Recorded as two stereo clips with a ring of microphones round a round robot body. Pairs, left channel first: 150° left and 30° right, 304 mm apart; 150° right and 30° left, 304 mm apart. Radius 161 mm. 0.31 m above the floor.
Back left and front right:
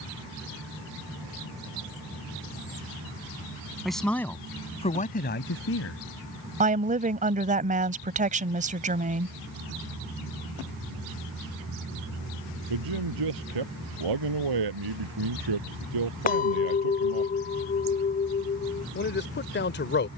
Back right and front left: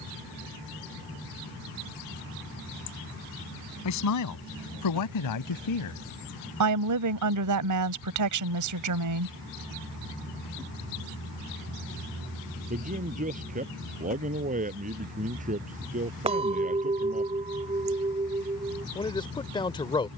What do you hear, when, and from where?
3.9 s a man speaking: 120° right; by 6.0 s 175° right
6.6 s a woman speaking: 35° left
12.7 s a man speaking: 35° right
16.3 s a clink: 95° left
18.9 s a man speaking: 145° left